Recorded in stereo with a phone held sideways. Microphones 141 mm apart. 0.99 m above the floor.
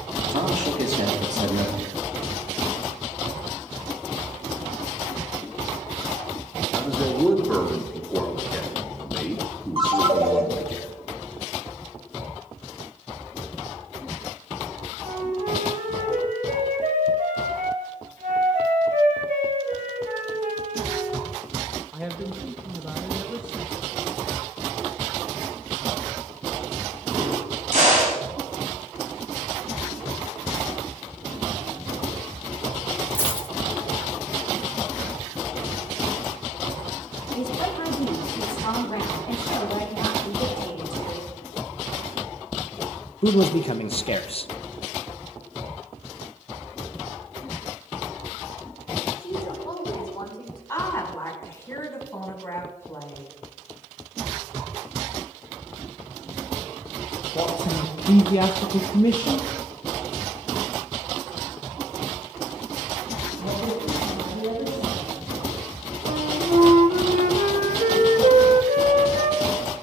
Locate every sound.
0.3 s a man speaking: 65° right (ahead or behind), 1.8 m
6.7 s a man speaking: centre (ahead or behind), 2 m
9.8 s a ringtone: 45° right (ahead or behind), 2.5 m
15.0 s a flute: 90° right, 4 m
21.9 s a woman speaking: 5° right (ahead or behind), 1.0 m
27.2 s a crack: 65° right (ahead or behind), 7.5 m
33.1 s a dropped coin: 15° left (ahead or behind), 1.2 m
37.3 s a woman speaking: 35° left (ahead or behind), 7.5 m
43.2 s a man speaking: 45° left (ahead or behind), 0.6 m
49.2 s a woman speaking: 30° left (ahead or behind), 8.5 m
50.7 s a woman speaking: 20° left (ahead or behind), 6 m
57.4 s a woman speaking: 35° left (ahead or behind), 1.0 m
63.4 s a woman speaking: 85° right, 6 m
66.0 s a flute: 60° right (ahead or behind), 1.1 m